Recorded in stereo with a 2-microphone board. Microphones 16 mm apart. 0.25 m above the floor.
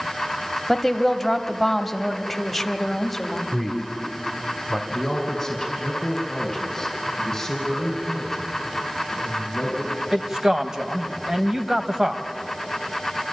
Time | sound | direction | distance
0.7 | a woman speaking | 10° left (ahead or behind) | 1.0 m
3.5 | a man speaking | 10° right (ahead or behind) | 1.4 m
4.9 | a man speaking | 10° left (ahead or behind) | 2.5 m
10.1 | a man speaking | 35° right (ahead or behind) | 1.1 m